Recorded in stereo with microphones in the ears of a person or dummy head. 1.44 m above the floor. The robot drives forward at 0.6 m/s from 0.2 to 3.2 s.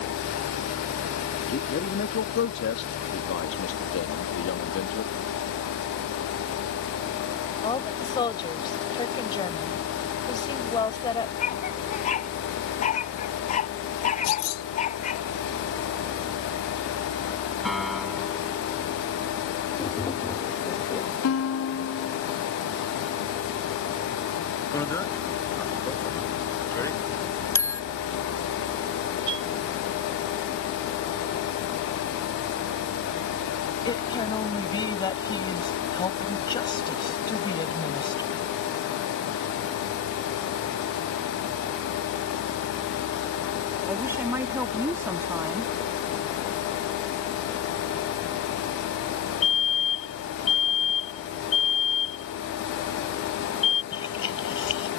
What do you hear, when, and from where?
1.5 s a man speaking: 55° left (ahead or behind); by 5.1 s 75° left (ahead or behind)
7.6 s a woman speaking: 30° left (ahead or behind)
11.4 s a dog barking: 35° left (ahead or behind)
14.3 s a clunk: 75° left (ahead or behind)
17.6 s a piano: 5° right (ahead or behind)
19.8 s tapping: 15° left (ahead or behind)
21.2 s a guitar: 75° left (ahead or behind)
24.7 s a bicycle bell: 10° left (ahead or behind)
29.3 s a piano: 25° right (ahead or behind)
33.9 s a woman speaking: 20° left (ahead or behind)
43.9 s a woman speaking: 15° right (ahead or behind)
49.4 s a fire alarm: 30° left (ahead or behind)
53.9 s chewing: 30° left (ahead or behind)